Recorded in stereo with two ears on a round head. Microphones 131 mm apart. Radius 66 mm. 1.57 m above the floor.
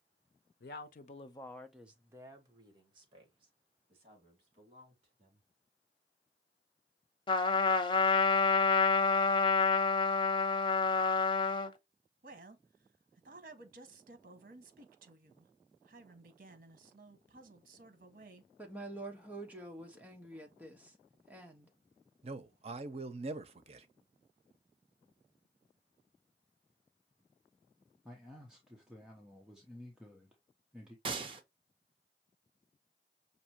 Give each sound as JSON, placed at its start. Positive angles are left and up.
{"t": 0.6, "sound": "a woman speaking", "side_deg": 80, "distance_m": 0.8}
{"t": 7.3, "sound": "a trumpet", "side_deg": 30, "distance_m": 0.6}
{"t": 12.2, "sound": "a woman speaking", "side_deg": -60, "distance_m": 1.0}
{"t": 18.6, "sound": "a woman speaking", "side_deg": -10, "distance_m": 1.1}
{"t": 22.2, "sound": "a man speaking", "side_deg": -45, "distance_m": 0.6}
{"t": 28.1, "sound": "a man speaking", "side_deg": -5, "distance_m": 0.9}
{"t": 31.1, "sound": "a gunshot", "side_deg": -35, "distance_m": 0.7}